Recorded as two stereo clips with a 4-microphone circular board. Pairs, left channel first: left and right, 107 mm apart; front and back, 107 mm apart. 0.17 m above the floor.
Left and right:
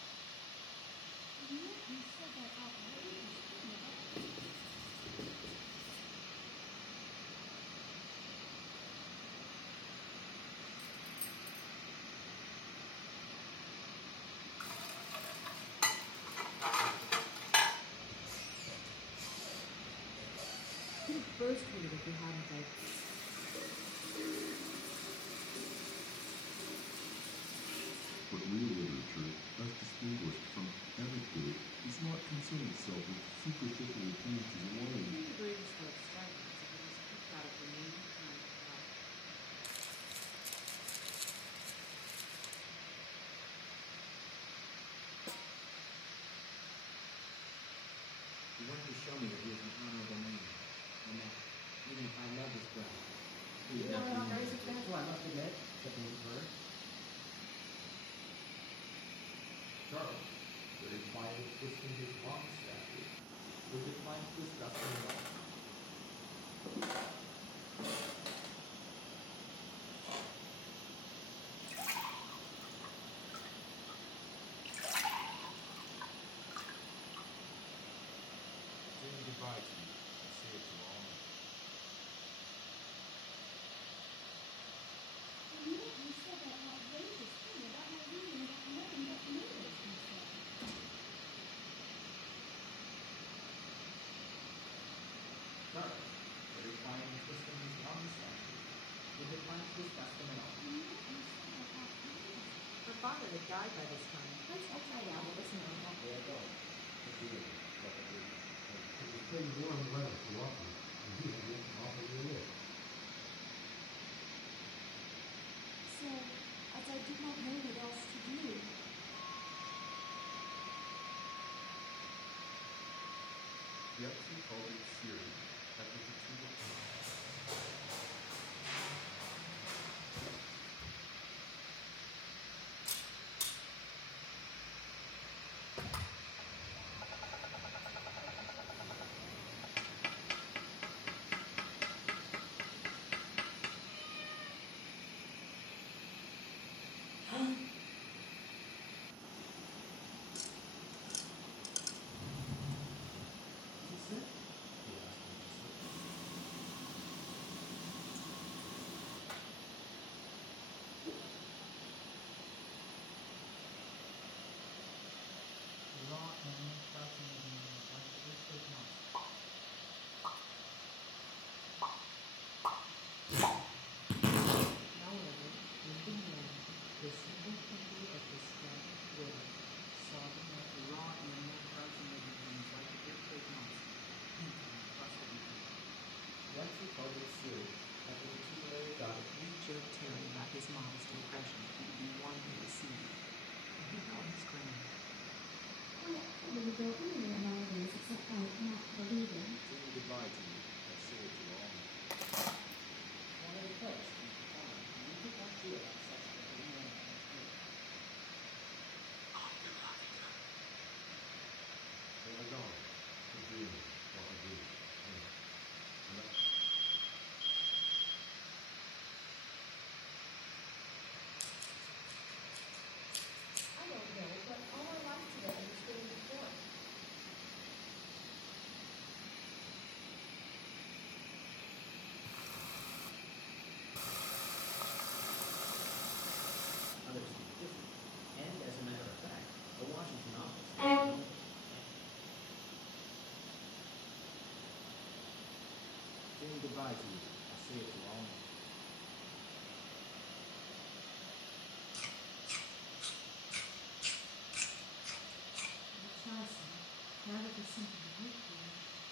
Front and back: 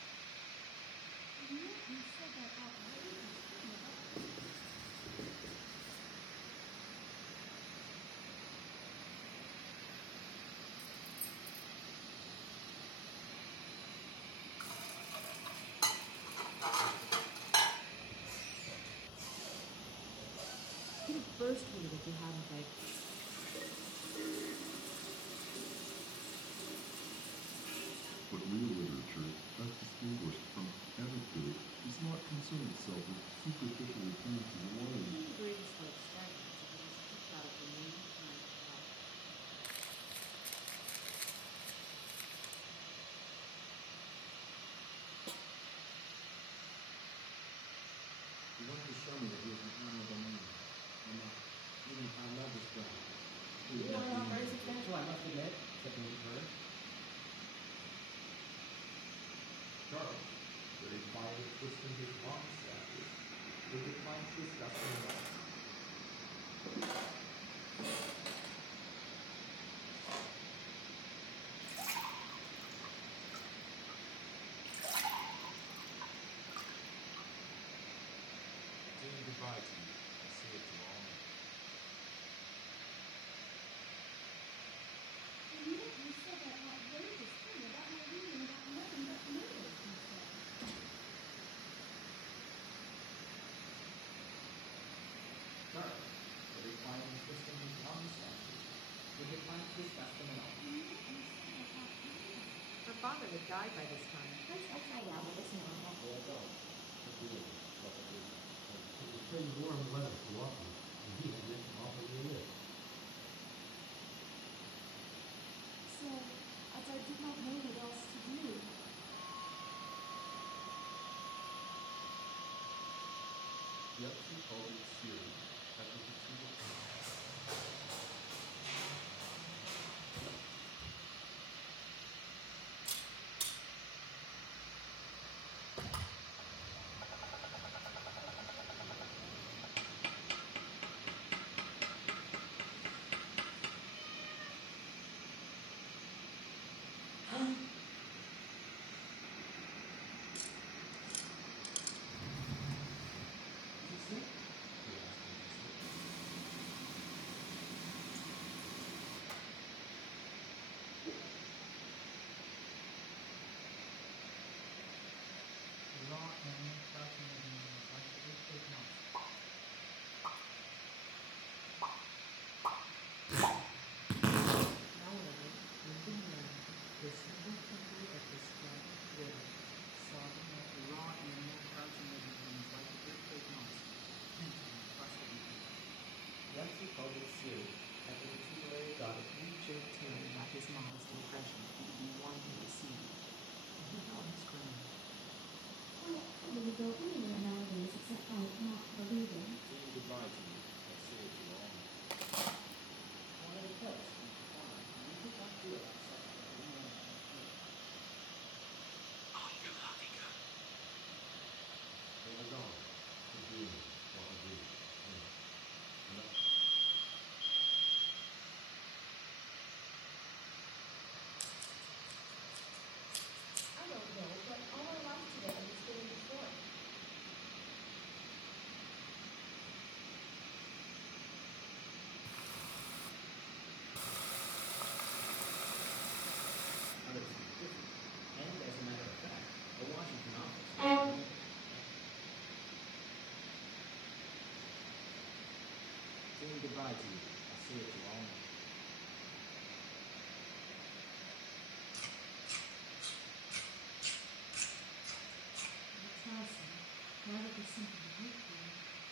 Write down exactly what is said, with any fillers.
Niye bilse de ablayı istemiyor. First read if you haven't read. But real literature, as distinguished from anecdote, does not concern itself with superficial appearances alone. I think the greatest of stagnance is picked out of the main kind of life. You want to show me that he is an honorable man. And that even if I love this bride. You know how very substantial, I must admit, said the Emperor. Charles, very quietly twisting his long stature, would decline to discuss the matter. Saying goodbye to you. Say it to all. And yet you said that outrageous thing about my reading about nothing but noodles instead. Charles, very quietly twisting his long stature, would decline to discuss them at all. And yet you said that outrageous. Her father had died by this time. Let's try now, but listen on halfway ago. It was pretty warm weather to walk with, and he had yet to offer you a lift. So, as I did not know what else to do. The episode called it series has been the two raw and fascinating like the earthquake monster. However, within them, the simple people of this scattered world saw them like the raw animal fascinating things like the earthquake monster, hinting across the evening. Once he called it serious, at the tutelary god of he joked him about his modest impression and warned him to see him. And he held his ground. Well, there we go anywhere nowadays except by not believing. Saying goodbye to you, I say it to all. One of the place, you could not do it outside of the room. Antibiotica. There we go. Agree. What agree. Enough. I don't know, but all my life today I was getting before. Others speak different, and as a matter of fact, a Washington office. Saying goodbye to you, I say it to all. Now that there's something to hope for,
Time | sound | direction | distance
1.4 | a woman speaking | 90° right | 1.2 m
4.1 | writing | 140° left | 3.5 m
10.8 | keys jangling | 160° left | 1.0 m
14.6 | dishes clattering | 15° left | 0.9 m
17.9 | a squeak | 115° right | 6 m
21.1 | a woman speaking | 90° left | 1.3 m
22.8 | a running tap | 135° right | 4.5 m
28.3 | a man speaking | 65° left | 1.1 m
35.0 | a woman speaking | 170° right | 2 m
39.6 | crumpling | 75° right | 0.6 m
45.3 | a snare drum | 155° right | 0.7 m
48.6 | a man speaking | 170° left | 3.5 m
53.7 | a man speaking | 145° right | 3.5 m
59.9 | a man speaking | 135° right | 2.5 m
64.7 | footsteps | straight behind | 3 m
71.6 | a splash | 140° left | 1.7 m
74.7 | a splash | 170° right | 1.2 m
79.0 | a man speaking | 75° right | 1.4 m
85.5 | a woman speaking | 115° right | 5.5 m
90.6 | a gunshot | 140° left | 2.5 m
95.7 | a man speaking | 150° right | 5.5 m
100.6 | a woman speaking | 15° left | 1.5 m
102.9 | a woman speaking | 100° right | 1.2 m
104.5 | a woman speaking | 135° right | 2 m
106.0 | a man speaking | 145° right | 2.5 m
109.0 | a man speaking | 65° left | 2 m
115.9 | a woman speaking | 130° right | 1.7 m
119.1 | a flute | 175° left | 3.5 m
124.0 | a man speaking | 35° left | 1.4 m
126.6 | footsteps | 110° right | 3 m
130.8 | a camera shutter | 150° left | 3.5 m
136.4 | tapping | 50° left | 1.3 m
139.8 | ticking | 170° left | 1.0 m
143.8 | a cat meowing | 115° right | 5 m
147.2 | a gasp | 125° right | 5 m
150.3 | tapping | 35° left | 0.8 m
152.1 | a drawer | 85° right | 1.3 m
153.8 | a man speaking | 120° right | 4 m
155.8 | frying | 170° right | 3.5 m
159.3 | hammering | 175° right | 4 m
161.0 | a whoosh | 115° right | 5 m
165.9 | a man speaking | 130° right | 6 m
169.1 | a pop | straight behind | 1.9 m
173.3 | tearing paper | 110° right | 3.5 m
174.9 | a woman speaking | 175° right | 3 m
180.7 | a man speaking | 125° left | 1.6 m
186.5 | a man speaking | 125° right | 3.5 m
189.3 | a woman speaking | 175° right | 1.5 m
196.0 | a woman speaking | 120° right | 6 m
199.7 | a man speaking | 150° left | 2.5 m
202.1 | a crack | 145° left | 1.5 m
203.4 | a man speaking | 150° right | 4 m
209.3 | whispering | 90° right | 1.3 m
212.2 | a man speaking | 20° left | 1.6 m
216.3 | a fire alarm | 130° left | 3.5 m
221.4 | scissors | 110° right | 2.5 m
223.8 | a woman speaking | 130° right | 5 m
225.5 | a clink | 30° left | 0.7 m
232.2 | a running tap | 55° right | 1.0 m
237.0 | a man speaking | 155° right | 5 m
240.8 | a violin | 130° left | 0.7 m
246.4 | a man speaking | 125° left | 1.6 m
251.9 | chewing | 170° left | 1.8 m
255.9 | a woman speaking | 160° left | 2.5 m